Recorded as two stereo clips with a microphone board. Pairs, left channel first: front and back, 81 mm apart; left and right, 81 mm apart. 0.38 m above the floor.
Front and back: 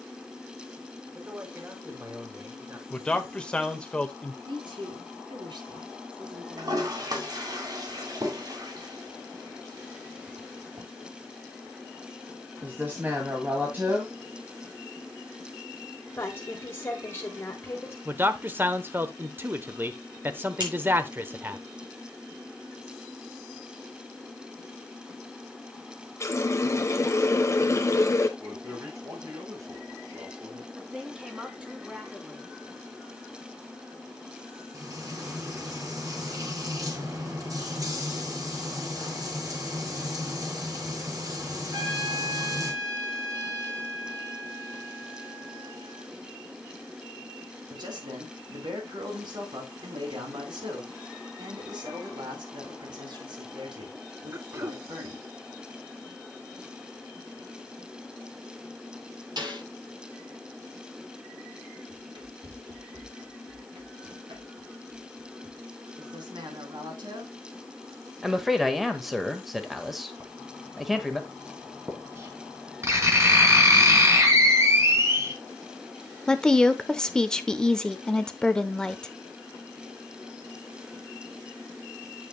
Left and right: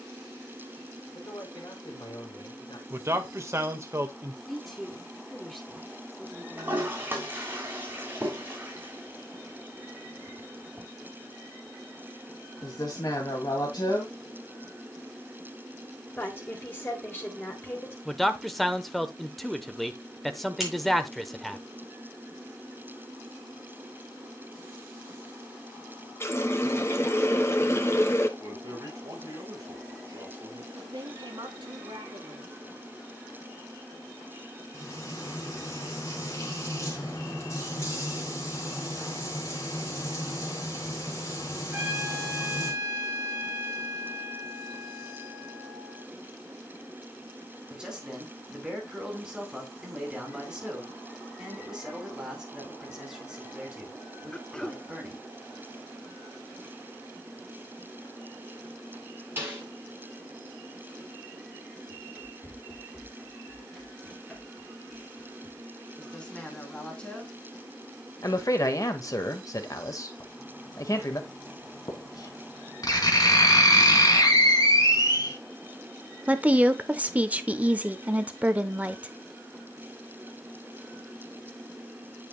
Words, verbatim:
With Doctor Silence felt in Is this man a relative? But if he said they should not pay the... What Doctor Silence felt intuitively that something disastrous had happened. The thing came up too rapidly. Just then, the bear curled himself up and lay down by the stove, and it was settled at last that the princess should sit there too, with the light burning. Is this man a relative? I'm afraid I am, sir, said Alice. I can't remember. Let the yoke of speech be easy and its burden light.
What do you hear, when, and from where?
1.1 s a man speaking: 120° left, 4.5 m
2.9 s a man speaking: 70° right, 1.3 m
4.5 s a woman speaking: straight behind, 5.5 m
6.6 s a toilet flushing: 155° right, 3 m
12.6 s a woman speaking: 115° left, 2.5 m
16.2 s a woman speaking: 40° left, 1.9 m
18.1 s a man speaking: 175° left, 0.8 m
20.6 s scissors: 175° right, 5 m
26.2 s a running tap: 45° left, 1.1 m
28.4 s a man speaking: 135° right, 6.5 m
30.7 s a woman speaking: 100° right, 3 m
34.7 s frying: 140° left, 4.5 m
41.7 s a trumpet: 145° right, 3.5 m
47.7 s a man speaking: 170° right, 4 m
54.3 s throat clearing: 160° left, 0.8 m
59.4 s a snare drum: 150° right, 7.5 m
61.9 s running footsteps: 165° right, 6.5 m; by 65.6 s 170° left, 4.5 m
66.0 s a woman speaking: 165° left, 3 m
68.2 s a man speaking: 95° left, 1.4 m
70.2 s writing: 125° left, 2.5 m
76.3 s a woman speaking: 60° right, 0.8 m